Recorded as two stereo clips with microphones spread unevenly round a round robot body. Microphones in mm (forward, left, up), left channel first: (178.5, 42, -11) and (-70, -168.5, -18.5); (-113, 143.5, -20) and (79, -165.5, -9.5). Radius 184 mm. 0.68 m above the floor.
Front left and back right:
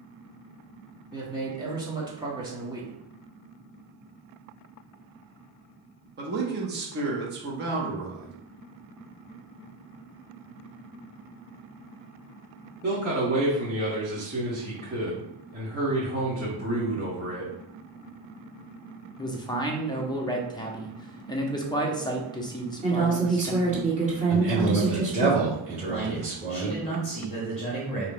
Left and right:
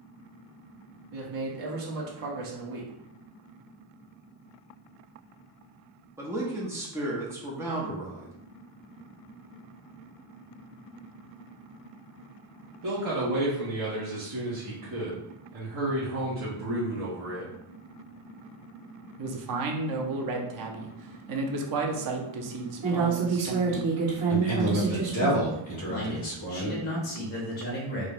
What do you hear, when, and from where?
1.1 s a man speaking: 65° right, 1.3 m
6.2 s a man speaking: 135° right, 0.8 m
12.8 s a man speaking: 85° right, 1.3 m
19.2 s a man speaking: 35° right, 0.7 m
22.8 s a woman speaking: 75° right, 1.9 m
24.3 s a man speaking: 170° left, 1.7 m
25.9 s a man speaking: 95° left, 0.7 m